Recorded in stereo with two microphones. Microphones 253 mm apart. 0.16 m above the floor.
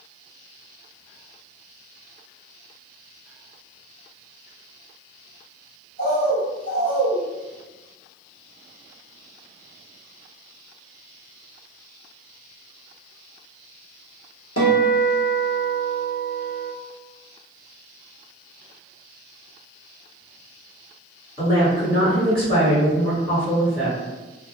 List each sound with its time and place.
6.0 s a bird: 20° left (ahead or behind), 1.6 m
14.6 s a guitar: 70° left (ahead or behind), 1.1 m
21.4 s a woman speaking: 20° left (ahead or behind), 1.9 m